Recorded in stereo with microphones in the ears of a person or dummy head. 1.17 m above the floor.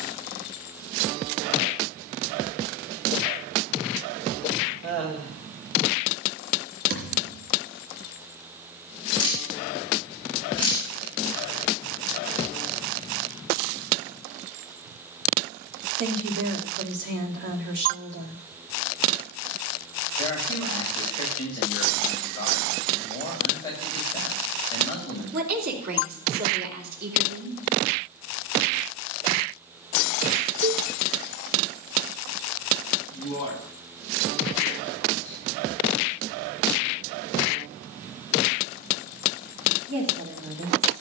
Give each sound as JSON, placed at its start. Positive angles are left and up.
{"t": 4.8, "sound": "laughter", "side_deg": -80, "distance_m": 5.0}
{"t": 6.9, "sound": "a thud", "side_deg": -55, "distance_m": 3.0}
{"t": 9.2, "sound": "dripping", "side_deg": 25, "distance_m": 7.0}
{"t": 16.0, "sound": "a woman speaking", "side_deg": -65, "distance_m": 2.0}
{"t": 20.2, "sound": "a man speaking", "side_deg": 25, "distance_m": 7.0}
{"t": 25.3, "sound": "a woman speaking", "side_deg": -55, "distance_m": 3.0}
{"t": 30.6, "sound": "a cowbell", "side_deg": -60, "distance_m": 1.3}
{"t": 33.1, "sound": "a man speaking", "side_deg": 10, "distance_m": 6.0}
{"t": 39.9, "sound": "a woman speaking", "side_deg": -80, "distance_m": 4.0}